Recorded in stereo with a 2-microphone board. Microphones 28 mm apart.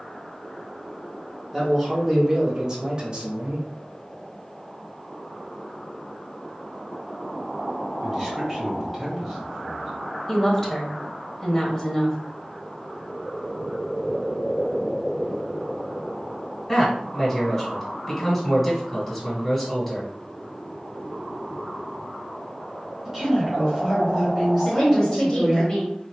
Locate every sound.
1.5 s a man speaking: 5° right (ahead or behind), 1.5 m; by 3.7 s 40° right (ahead or behind), 1.4 m
8.0 s a man speaking: centre (ahead or behind), 1.8 m
10.3 s a woman speaking: 20° left (ahead or behind), 1.2 m
16.7 s a man speaking: 10° left (ahead or behind), 1.5 m
23.1 s a woman speaking: 10° right (ahead or behind), 1.7 m
24.6 s a woman speaking: 35° left (ahead or behind), 1.9 m